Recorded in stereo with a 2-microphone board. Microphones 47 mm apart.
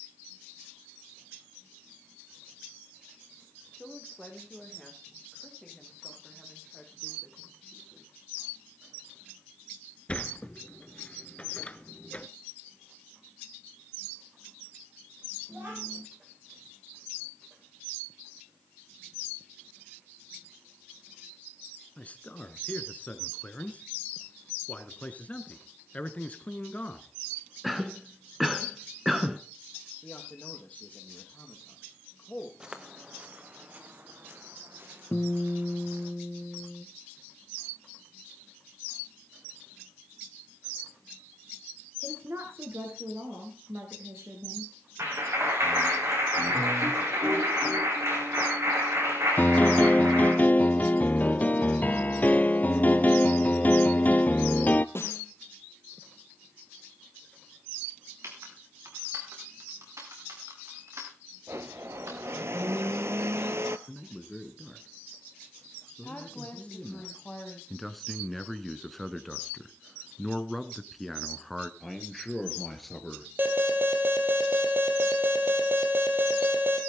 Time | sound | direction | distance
3.8 | a woman speaking | 5° right (ahead or behind) | 5.5 m
10.1 | a sliding door | 25° left (ahead or behind) | 0.8 m
15.5 | a child speaking | 35° right (ahead or behind) | 8.5 m
22.0 | a man speaking | 30° left (ahead or behind) | 1.6 m
27.6 | a cough | centre (ahead or behind) | 1.2 m
30.0 | a man speaking | 25° left (ahead or behind) | 5 m
32.6 | footsteps | 20° right (ahead or behind) | 2 m
35.1 | a guitar | 35° left (ahead or behind) | 0.7 m
42.0 | a woman speaking | 55° right (ahead or behind) | 8 m
45.0 | a clap | 80° right | 8.5 m
49.4 | a piano | 35° left (ahead or behind) | 0.7 m
55.0 | a snare drum | 60° left (ahead or behind) | 3.5 m
58.2 | typing on a keyboard | 85° right | 5.5 m
61.5 | a blender | 70° right (ahead or behind) | 0.8 m
63.9 | a man speaking | 5° left (ahead or behind) | 1.8 m
66.0 | a woman speaking | 25° left (ahead or behind) | 3 m
67.7 | a man speaking | 5° left (ahead or behind) | 1.2 m
71.8 | a man speaking | centre (ahead or behind) | 2.5 m
73.4 | an alarm | 45° right (ahead or behind) | 2.5 m